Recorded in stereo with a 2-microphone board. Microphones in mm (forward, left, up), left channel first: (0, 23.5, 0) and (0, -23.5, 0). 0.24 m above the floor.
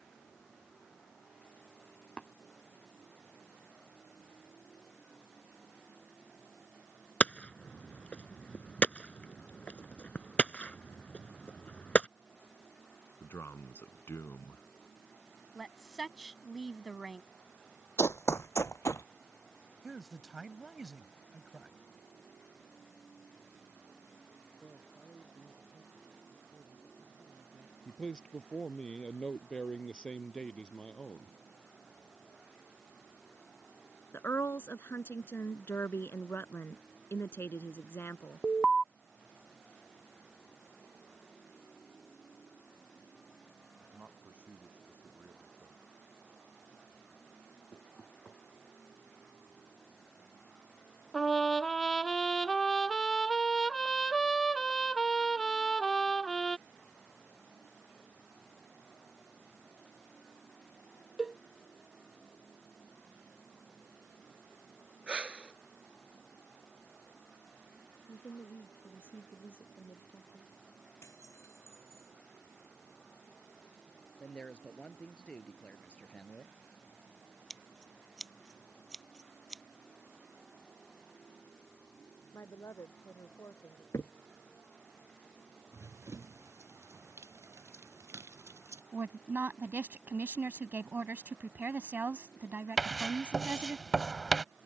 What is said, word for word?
The drums of doom. Let such leave the ring. Here's the tide rising, I cried. He placed before me a note bearing the same date as my own. The Earls of Huntingdon, Derby, and Rutland imitated his example. Not pursued it disagreeable. Then there is but one thing to do, declared Mister Fenwick. My beloved put her forefinger. Were not the district commissioners who gave orders to prepare the cells the direct opponents of President?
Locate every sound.
2.2 s tapping: 20° left (ahead or behind)
7.2 s hammering: 30° left (ahead or behind)
13.2 s a man speaking: 60° left (ahead or behind)
15.6 s a woman speaking: centre (ahead or behind)
18.0 s running footsteps: 75° left (ahead or behind)
19.8 s a man speaking: 15° right (ahead or behind)
24.6 s a man speaking: 25° right (ahead or behind)
27.9 s a man speaking: 20° left (ahead or behind)
34.1 s a woman speaking: 55° left (ahead or behind)
38.4 s an alarm: 5° left (ahead or behind)
43.8 s a man speaking: 30° right (ahead or behind)
47.7 s knocking: 35° left (ahead or behind)
51.1 s a trumpet: 10° left (ahead or behind)
61.2 s a cowbell: 10° right (ahead or behind)
65.1 s breathing: 25° right (ahead or behind)
68.1 s a woman speaking: 55° left (ahead or behind)
71.0 s dishes clattering: 85° left
74.2 s a man speaking: 25° left (ahead or behind)
77.5 s scissors: 15° left (ahead or behind)
82.3 s a woman speaking: 80° left
83.9 s a crack: 85° left
85.7 s running footsteps: 80° right
88.9 s a woman speaking: 40° right (ahead or behind)
92.8 s writing: 10° left (ahead or behind)